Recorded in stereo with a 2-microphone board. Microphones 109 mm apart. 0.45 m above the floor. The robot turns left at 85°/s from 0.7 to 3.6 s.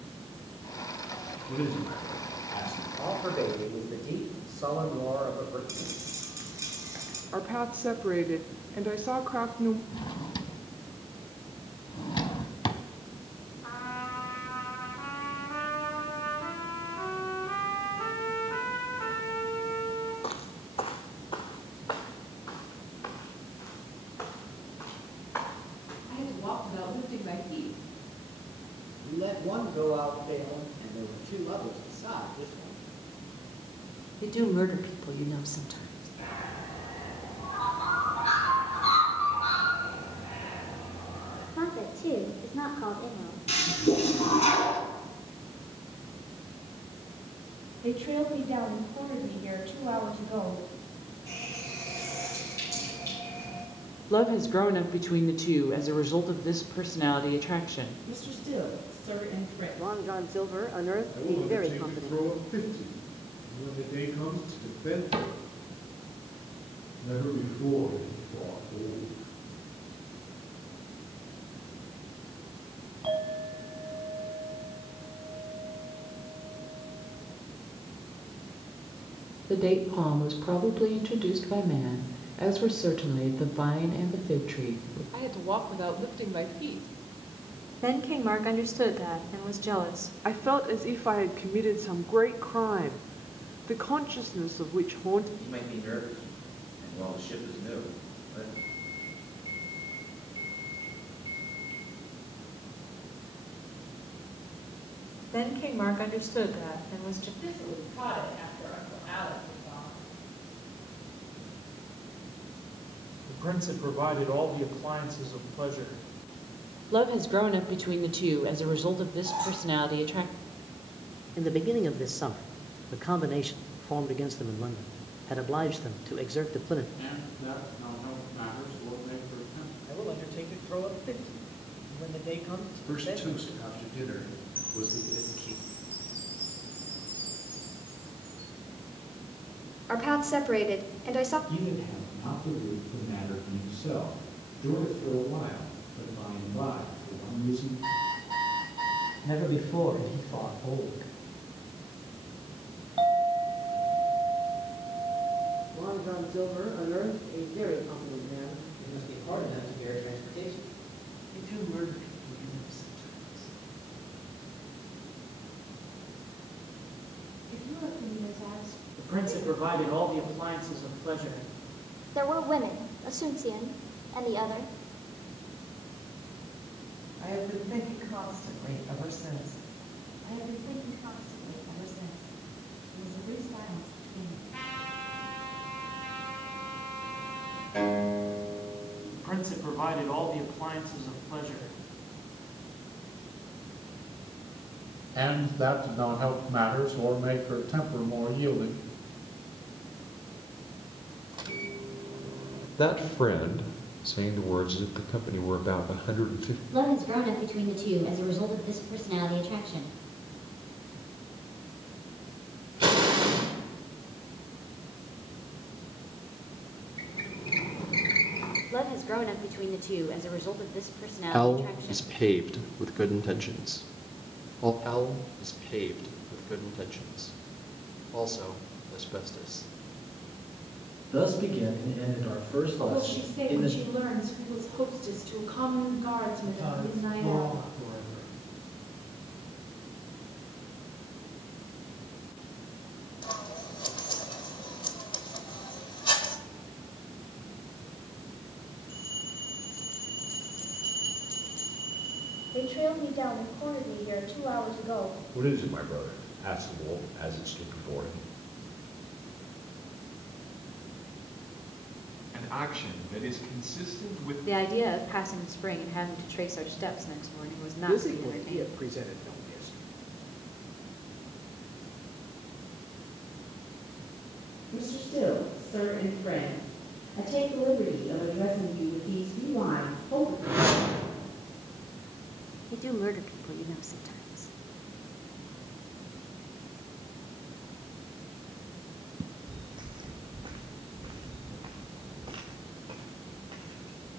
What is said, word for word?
Music, all pervading is the deep, sullen roar of a brook. Our paths separated, and I saw craft no... Without lifting my feet. We let one go out failing, and there were two others beside this one. They do murder people, you know, sometimes. Prophet, too, is not called Immo. They trailed me down and cornered me here two hours ago. Love has grown up between the two as a result of this personality attraction. Mister Still, Sir and Fred. Long John Silver unearthed a very confident. Throw of fifty. When the day comes to defend her. Never before he fought old. The date palm was probably introduced by man, as were certainly the vine and the fig tree. I had to walk without lifting my feet. Then King Mark understood that and was jealous. I felt as if I had committed some great crime, the consciousness of which haunted me. You might be nervous, and while the ship is new, but... Then King Mark understood that and was jealous. This was caught it after Uncle Alec was gone. The prince had provided all the appliances of pleasure. Love has grown up between the two as a result of this personality attraction. In the beginning of this summer, the combination formed against them in London had obliged them to exert the plenary. And that now help matters, Lord Mayor for attempt. I will undertake a throw of fifty. When the day comes, first toast after dinner was the Ed King. Our paths separated, and I saw... He had had not the root of the matter in himself. Enjoyed it for a while, but by and by, for one reason... Never before had he thought old. Long John Silver unearthed a very competent man. It must be hard enough to bear transportation. They do murder people, you know, sometimes. If you look in your task... The prince had provided all the appliances of pleasure. There were women, Asuncion, and the other. I have been thinking constantly ever since. I have been thinking constantly ever since. There was a brief silence between them. The prince had provided all the appliances of pleasure. And that did not help matters or make her temper more yielding. That friend, saying the words as if the company were about one hundred fifty... Love has grown up between the two as a result of this personality attraction. Love has grown up between the two as a result of this personality L attraction. L is paved with good intentions. All L is paved with good intentions. Also, asbestos. Thus began and ended our first lesson. What will she say when the... she learns who was hostess to a common guardsman at midnight hour? They trailed me down and cornered me here two hours ago. What is it, my brother? Asked the wolf as it stood before him. An action that is consistent with... The idea of passing the spring and having to trace our steps next morning was not to be entertaining. This idea presented no mystery. Mister Still, Sir and Friend, I take the liberty of addressing you with these few lines, hoping... They do murder people, you know, sometimes.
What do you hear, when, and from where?
1.5 s a man speaking: 165° left, 5 m; by 2.9 s 50° left, 5 m
3.0 s a man speaking: 10° left, 2 m; by 5.6 s 40° right, 2 m
5.7 s a dropped coin: 25° right (ahead or behind), 2 m
7.3 s a woman speaking: 15° right (ahead or behind), 0.7 m
9.9 s a drawer: 45° left (ahead or behind), 0.8 m
13.6 s a trumpet: 25° left (ahead or behind), 3 m
20.2 s footsteps: 65° left (ahead or behind), 1.0 m; by 26.0 s 20° left (ahead or behind), 6 m
26.1 s a woman speaking: 40° left (ahead or behind), 6.5 m
29.0 s a man speaking: 75° right (ahead or behind), 5.5 m
34.2 s a woman speaking: 45° left (ahead or behind), 1.7 m
36.2 s a bird: 75° left (ahead or behind), 3.5 m
41.6 s a woman speaking: 35° left (ahead or behind), 1.3 m
43.5 s a toilet flushing: 80° left, 2.5 m
47.8 s a woman speaking: 70° right (ahead or behind), 3.5 m
51.3 s a running tap: 25° left (ahead or behind), 9 m
54.1 s a woman speaking: 30° left (ahead or behind), 0.9 m
58.1 s a woman speaking: 80° right, 5.5 m
59.8 s a man speaking: 20° right (ahead or behind), 0.8 m
61.1 s a man speaking: 25° left (ahead or behind), 5 m
65.1 s a cupboard door: 70° right (ahead or behind), 1.6 m
67.0 s a man speaking: 50° left (ahead or behind), 8 m
73.0 s a clink: 55° right (ahead or behind), 2.5 m
79.5 s a woman speaking: 5° right (ahead or behind), 1.5 m
85.1 s a woman speaking: 45° right (ahead or behind), 1.3 m
87.8 s a woman speaking: 25° right (ahead or behind), 1.1 m
90.2 s a woman speaking: 20° right (ahead or behind), 0.8 m
95.4 s a man speaking: 15° left (ahead or behind), 7.5 m
98.5 s a microwave: 55° left (ahead or behind), 6 m
105.3 s a woman speaking: 25° left (ahead or behind), 1.9 m
107.4 s a woman speaking: 10° left (ahead or behind), 8 m
113.3 s a man speaking: 40° right (ahead or behind), 2.5 m
116.9 s a woman speaking: 50° right (ahead or behind), 1.1 m
119.2 s a squeak: 45° right (ahead or behind), 3.5 m
121.4 s a man speaking: centre (ahead or behind), 0.8 m
127.0 s a man speaking: 70° left (ahead or behind), 3.5 m
129.8 s a man speaking: 15° left (ahead or behind), 2.5 m
132.8 s a man speaking: 5° left (ahead or behind), 6 m
134.6 s a chime: 15° left (ahead or behind), 2.5 m
139.9 s a woman speaking: centre (ahead or behind), 1.7 m
141.5 s a man speaking: 45° left (ahead or behind), 8 m
147.8 s an alarm clock: 45° right (ahead or behind), 4.5 m
149.2 s a man speaking: 40° left (ahead or behind), 2.5 m
153.0 s a clink: 50° right (ahead or behind), 1.5 m
155.7 s a man speaking: 30° right (ahead or behind), 5.5 m
158.8 s a man speaking: 60° left (ahead or behind), 8.5 m
161.3 s a woman speaking: 5° left (ahead or behind), 7 m
167.5 s a woman speaking: 35° right (ahead or behind), 4.5 m
169.0 s a man speaking: 40° right (ahead or behind), 6 m
172.2 s a woman speaking: 40° right (ahead or behind), 1.1 m
177.2 s a woman speaking: 25° right (ahead or behind), 7 m
180.2 s a woman speaking: 65° right (ahead or behind), 6.5 m
184.5 s a trumpet: 15° left (ahead or behind), 6 m
187.7 s a guitar: 10° left (ahead or behind), 8 m
189.1 s a man speaking: 15° left (ahead or behind), 3 m
195.2 s a man speaking: 40° right (ahead or behind), 2 m
201.3 s a microwave: 45° right (ahead or behind), 1.0 m
202.8 s a man speaking: 50° left (ahead or behind), 1.1 m
206.7 s a woman speaking: 55° right (ahead or behind), 4.5 m
212.8 s an explosion: 50° right (ahead or behind), 1.7 m
217.0 s a squeak: 40° left (ahead or behind), 1.0 m
218.7 s a woman speaking: 20° left (ahead or behind), 1.4 m
221.3 s a man speaking: centre (ahead or behind), 0.8 m
224.8 s a man speaking: 5° left (ahead or behind), 1.2 m
231.1 s a man speaking: 20° right (ahead or behind), 5 m
232.8 s a woman speaking: 65° right (ahead or behind), 5.5 m
236.4 s a man speaking: 65° right (ahead or behind), 3 m
243.2 s scissors: 45° left (ahead or behind), 0.9 m
248.9 s a bell: 25° left (ahead or behind), 6 m
252.5 s a woman speaking: 40° left (ahead or behind), 2.5 m
255.3 s a man speaking: 30° right (ahead or behind), 1.7 m
262.3 s a man speaking: 5° right (ahead or behind), 3.5 m
264.4 s a woman speaking: 25° left (ahead or behind), 1.3 m
267.9 s a man speaking: 25° right (ahead or behind), 0.9 m
274.7 s a woman speaking: 40° left (ahead or behind), 7.5 m
280.4 s a whoosh: 20° right (ahead or behind), 6 m
282.7 s a woman speaking: 25° left (ahead or behind), 0.7 m
289.2 s footsteps: 40° right (ahead or behind), 0.7 m; by 294.1 s 45° right (ahead or behind), 6 m